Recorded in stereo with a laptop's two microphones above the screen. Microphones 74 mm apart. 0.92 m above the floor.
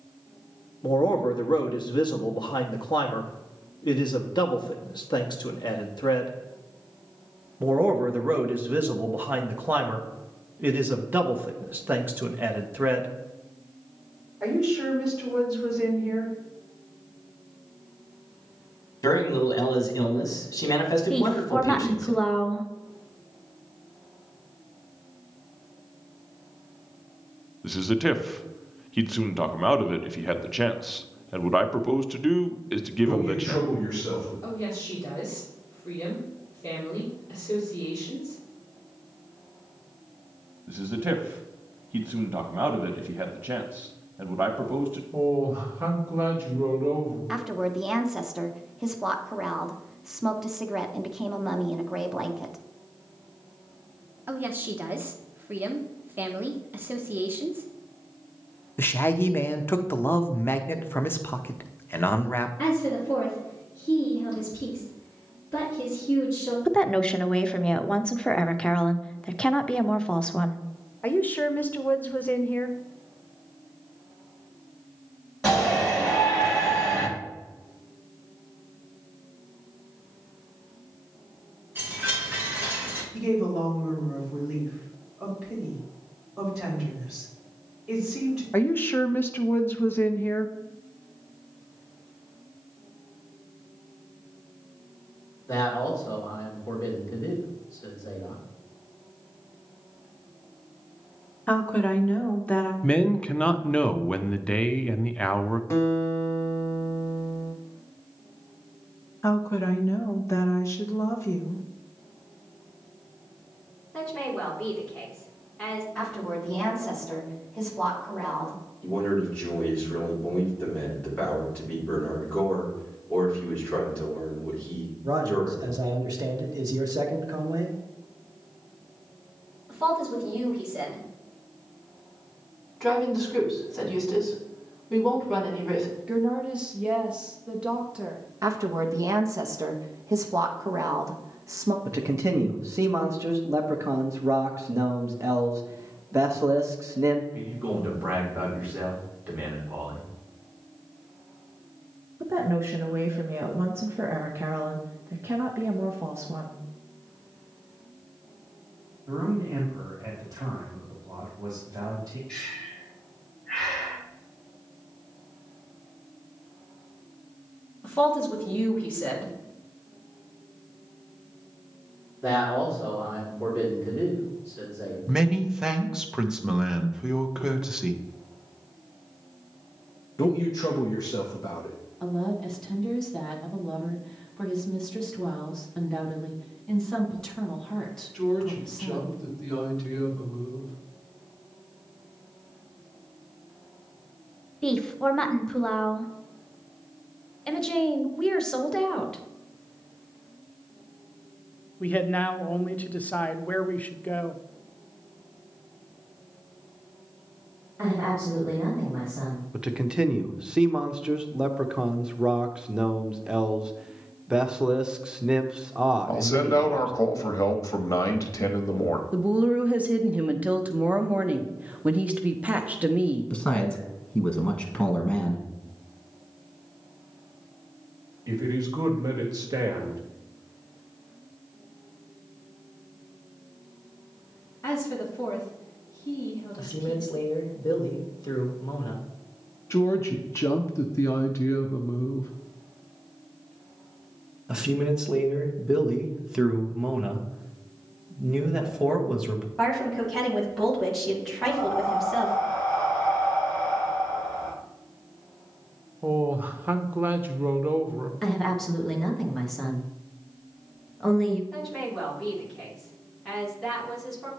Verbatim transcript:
Moreover, the road is visible behind the climber. It is of double thickness thanks to an added thread. Moreover, the road is visible behind the climber. It is of double thickness thanks to an added thread. Are you sure Mister Woods was in here? During little Ella's illness, she manifested P, wonderful patience. Pulau. This is a tiff. He'd soon talk him out of it if he had the chance. And what I propose to do is to give Don't him the chance. Don't trouble yourself. Oh, yes, she does. Freedom, family, associations. This is a tiff. He'd soon talk him out of it if he had the chance. And what I propose to... Oh, I'm glad you rolled over. Afterward, the ancestor, his flock corralled, smoked a cigarette and became a mummy in a gray blanket. Oh, yes, she does. Freedom, family, associations. The Shaggy Man took the love magnet from his pocket and unwrapped. As for the fourth, he held his peace, but his huge shoulder... Put that notion away from you at once and forever, Carolyn. There cannot be a more false one. Are you sure Mister Woods was in here? He gave a long murmur of relief, of pity, of tenderness. It seemed... Are you sure Mister Woods was in here? That also I am forbidden to do, said Zadok. How could I know that I... Men cannot know when the day and the hour... How could I know that I should love you? Such may well be the case, as afterward the ancestor, his flock corralled. He wondered if Julius really believed the men devoured to be Bernard Gore, or if he was trying to learn what he... Rogers, as I understand it, is your second, Conway? The fault is with you, he said. Drive in the screws, said Eustace. We won't run any risk. Gernardus, yes, the doctor. Afterward, the ancestor, his flock corralled, smoked. But to continue, sea monsters, leprechauns, rocks, gnomes, elves, basilisks, nymphs. Are you going to brag about yourself? Demanded Polly. Put that notion away from you at once and forever, Carolyn. There cannot be a more false one. The Roman emperor at the time of the plot was Valentinian. The fault is with you, he said. That also I am forbidden to do, said Zadok. Many thanks, Prince Milan, for your courtesy. Don't you trouble yourself about it. A love as tender as that of a lover for his mistress dwells, undoubtedly, in some paternal heart. George jumped at the idea of a move. Beef or mutton, Pulau? Emma Jane, we are sold out. We had now only to decide where we should go. I have absolutely nothing, my son. But to continue, sea monsters, leprechauns, rocks, gnomes, elves, basilisks, nymphs, ah. I'll send out our call for help from nine to ten in the morning. The Boolaroo has hidden him until tomorrow morning, when he's to be patched to me. Besides, he was a much taller man. If it is good, let it stand. As for the fourth, he held a few minutes later, Billy, through Mona. George jumped at the idea of a move. A few minutes later, Billy, through Mona, knew that Fort was... Far from coquetting with Boldwig, she had trifled with himself. Oh, I'm glad you rolled over. I have absolutely nothing, my son. Only... Such may well be the case, as that was his purpose.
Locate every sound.
0.8 s a man speaking: 75° left (ahead or behind), 1.0 m
7.6 s a man speaking: 25° right (ahead or behind), 0.7 m
14.4 s a woman speaking: 5° right (ahead or behind), 3.5 m
19.0 s a man speaking: 50° left (ahead or behind), 1.5 m
21.1 s a woman speaking: 5° left (ahead or behind), 0.8 m
27.6 s a man speaking: centre (ahead or behind), 0.6 m
33.0 s a man speaking: 15° left (ahead or behind), 1.9 m
34.4 s a woman speaking: 30° left (ahead or behind), 2 m
40.7 s a man speaking: 35° right (ahead or behind), 0.9 m
45.1 s a man speaking: 25° right (ahead or behind), 2.5 m
47.3 s a woman speaking: 5° right (ahead or behind), 0.7 m
54.3 s a woman speaking: 30° right (ahead or behind), 0.9 m
58.8 s a man speaking: 30° left (ahead or behind), 0.6 m
62.6 s a woman speaking: 30° left (ahead or behind), 1.9 m
66.7 s a woman speaking: 10° left (ahead or behind), 0.6 m
71.0 s a woman speaking: 20° left (ahead or behind), 0.7 m
75.4 s a shout: 10° left (ahead or behind), 3.5 m
81.8 s a chime: 25° right (ahead or behind), 2.5 m
83.1 s a woman speaking: 5° right (ahead or behind), 3.5 m
88.5 s a woman speaking: 25° left (ahead or behind), 0.5 m
95.5 s a man speaking: 45° left (ahead or behind), 1.6 m
101.5 s a woman speaking: 20° left (ahead or behind), 0.9 m
102.8 s a man speaking: 10° left (ahead or behind), 0.5 m
105.7 s a guitar: 40° left (ahead or behind), 1.0 m
109.2 s a woman speaking: 40° left (ahead or behind), 0.8 m
113.9 s a woman speaking: 15° left (ahead or behind), 3 m
116.0 s a woman speaking: 10° left (ahead or behind), 3 m
118.8 s a man speaking: 15° left (ahead or behind), 3 m
125.0 s a man speaking: 60° right (ahead or behind), 1.2 m
129.7 s a woman speaking: 5° right (ahead or behind), 3 m
132.8 s a woman speaking: 5° left (ahead or behind), 2.5 m
136.1 s a woman speaking: 15° right (ahead or behind), 0.9 m
138.4 s a woman speaking: 45° right (ahead or behind), 0.8 m
141.8 s a man speaking: 45° right (ahead or behind), 0.9 m
147.3 s a man speaking: 25° right (ahead or behind), 1.8 m
152.2 s a woman speaking: 35° right (ahead or behind), 0.7 m
159.1 s a man speaking: 50° right (ahead or behind), 1.6 m
162.3 s breathing: 10° left (ahead or behind), 1.3 m
167.8 s a woman speaking: 25° left (ahead or behind), 1.7 m
172.2 s a man speaking: 5° right (ahead or behind), 2.5 m
175.1 s a man speaking: 10° right (ahead or behind), 0.7 m
180.2 s a man speaking: 50° left (ahead or behind), 0.7 m
182.0 s a woman speaking: 10° left (ahead or behind), 1.3 m
188.1 s a woman speaking: 10° left (ahead or behind), 2.5 m
194.6 s a woman speaking: 5° left (ahead or behind), 0.8 m
197.5 s a woman speaking: 5° left (ahead or behind), 0.9 m
201.8 s a man speaking: 20° left (ahead or behind), 0.6 m
207.8 s a woman speaking: 30° right (ahead or behind), 2 m
209.5 s a man speaking: 15° right (ahead or behind), 0.7 m
216.1 s a man speaking: 50° left (ahead or behind), 1.1 m
219.1 s a woman speaking: 20° right (ahead or behind), 0.6 m
223.3 s a man speaking: 15° left (ahead or behind), 1.2 m
228.3 s a man speaking: 60° right (ahead or behind), 1.3 m
234.6 s a woman speaking: 50° left (ahead or behind), 1.8 m
236.6 s a man speaking: 65° left (ahead or behind), 1.4 m
239.7 s a woman speaking: 35° left (ahead or behind), 0.6 m
244.5 s a man speaking: 10° right (ahead or behind), 0.9 m
249.6 s a woman speaking: 5° left (ahead or behind), 2 m
251.4 s breathing: 25° left (ahead or behind), 3 m
256.0 s a man speaking: 25° right (ahead or behind), 0.8 m
258.2 s a woman speaking: 5° left (ahead or behind), 0.9 m
261.5 s a woman speaking: 5° left (ahead or behind), 2.5 m